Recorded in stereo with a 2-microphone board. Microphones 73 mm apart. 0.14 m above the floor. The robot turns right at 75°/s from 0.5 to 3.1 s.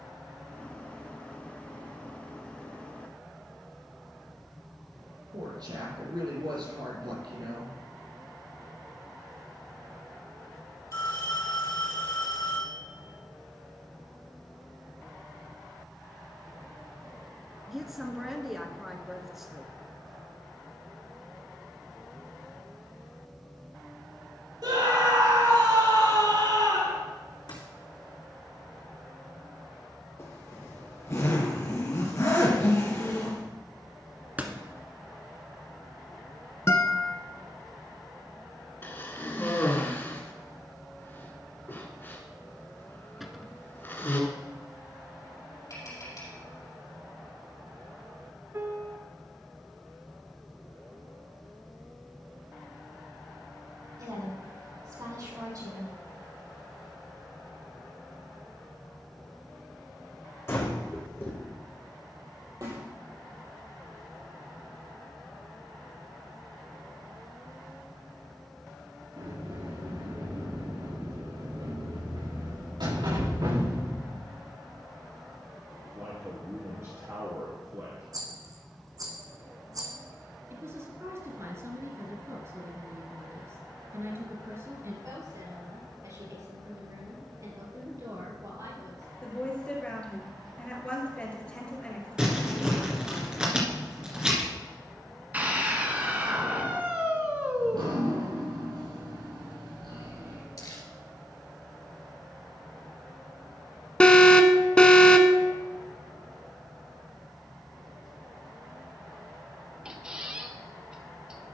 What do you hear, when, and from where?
5.3 s a woman speaking: 70° right (ahead or behind), 5 m
10.9 s a phone ringing: 40° left (ahead or behind), 3 m
17.7 s a woman speaking: 5° right (ahead or behind), 1.5 m
24.6 s a scream: 65° right (ahead or behind), 4 m
27.5 s a dropped coin: 75° left (ahead or behind), 4 m
30.2 s a zipper: 40° left (ahead or behind), 3 m
34.4 s a door slam: 20° right (ahead or behind), 1.1 m
36.7 s a guitar: 35° left (ahead or behind), 0.9 m
38.8 s a cough: 30° left (ahead or behind), 1.9 m
43.2 s a cupboard door: 5° right (ahead or behind), 0.8 m
45.7 s tapping: 50° left (ahead or behind), 4.5 m
48.5 s a piano: 40° right (ahead or behind), 1.0 m
54.0 s a woman speaking: 50° right (ahead or behind), 4.5 m
60.5 s breathing: 35° left (ahead or behind), 3.5 m
62.6 s a snare drum: 55° right (ahead or behind), 5 m
69.2 s a sliding door: 80° right, 5 m
76.0 s a man speaking: 40° right (ahead or behind), 2 m
78.1 s a rattle: 55° right (ahead or behind), 2 m
80.5 s a woman speaking: 35° right (ahead or behind), 2 m
85.0 s a woman speaking: 45° right (ahead or behind), 3.5 m
89.2 s a woman speaking: 15° left (ahead or behind), 2.5 m
92.2 s crumpling: 10° right (ahead or behind), 2.5 m
95.3 s a scream: 25° right (ahead or behind), 1.5 m
97.6 s dripping: 70° right (ahead or behind), 5 m
100.6 s crumpling: 55° left (ahead or behind), 2 m
104.0 s an alarm: 15° left (ahead or behind), 0.7 m
109.8 s a squeak: 15° right (ahead or behind), 1.1 m